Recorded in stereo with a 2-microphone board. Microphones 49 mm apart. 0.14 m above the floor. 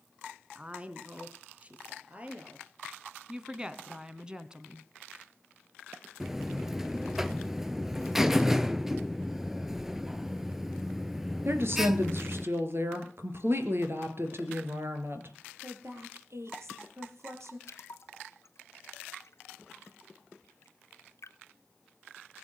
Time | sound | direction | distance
0.6 | a woman speaking | 20° right (ahead or behind) | 1.0 m
3.3 | a woman speaking | 15° right (ahead or behind) | 1.1 m
6.2 | a buzzer | 10° right (ahead or behind) | 0.6 m
11.4 | a woman speaking | 50° right (ahead or behind) | 3 m
15.6 | a woman speaking | 65° right (ahead or behind) | 3.5 m
17.7 | a splash | 70° left (ahead or behind) | 0.7 m